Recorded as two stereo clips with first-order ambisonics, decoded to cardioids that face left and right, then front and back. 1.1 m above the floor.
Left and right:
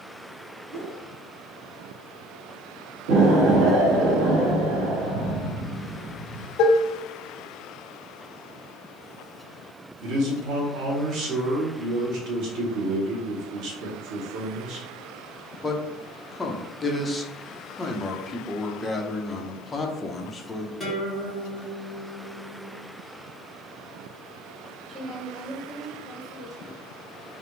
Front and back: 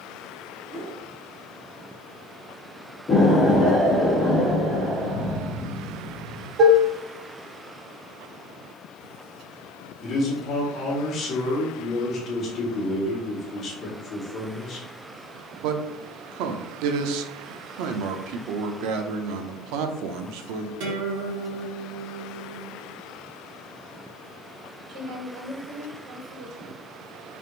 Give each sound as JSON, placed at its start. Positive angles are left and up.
{"t": 0.7, "sound": "a whoosh", "azimuth_deg": -155, "distance_m": 2.0}
{"t": 3.1, "sound": "an explosion", "azimuth_deg": -75, "distance_m": 1.2}
{"t": 6.6, "sound": "dishes clattering", "azimuth_deg": 120, "distance_m": 0.7}
{"t": 10.0, "sound": "a man speaking", "azimuth_deg": -60, "distance_m": 1.2}
{"t": 15.6, "sound": "a man speaking", "azimuth_deg": 170, "distance_m": 0.6}
{"t": 20.8, "sound": "a guitar", "azimuth_deg": 175, "distance_m": 1.2}
{"t": 24.9, "sound": "a woman speaking", "azimuth_deg": -160, "distance_m": 2.0}